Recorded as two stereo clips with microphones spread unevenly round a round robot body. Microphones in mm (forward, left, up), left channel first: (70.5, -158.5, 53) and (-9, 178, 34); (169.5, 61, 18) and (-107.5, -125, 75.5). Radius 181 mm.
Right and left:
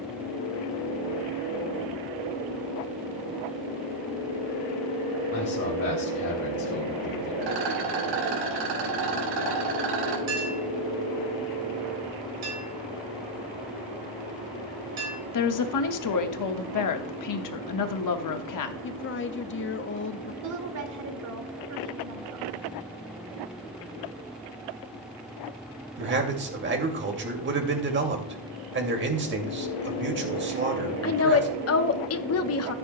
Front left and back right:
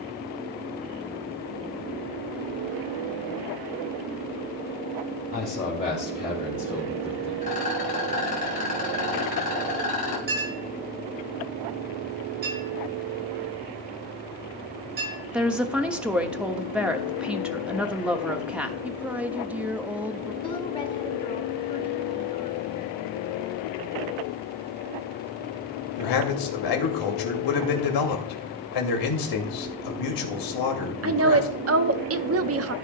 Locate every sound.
5.3 s a man speaking: 25° right, 3 m; by 7.3 s 45° right, 3 m
7.4 s a rattle: 100° left, 6 m
10.3 s a clink: 150° left, 6.5 m
15.3 s a woman speaking: 55° right, 1.3 m
18.8 s a woman speaking: 50° right, 0.7 m
20.4 s a woman speaking: 100° left, 2.0 m
26.0 s a man speaking: 45° left, 2.5 m
31.0 s a woman speaking: 105° right, 0.9 m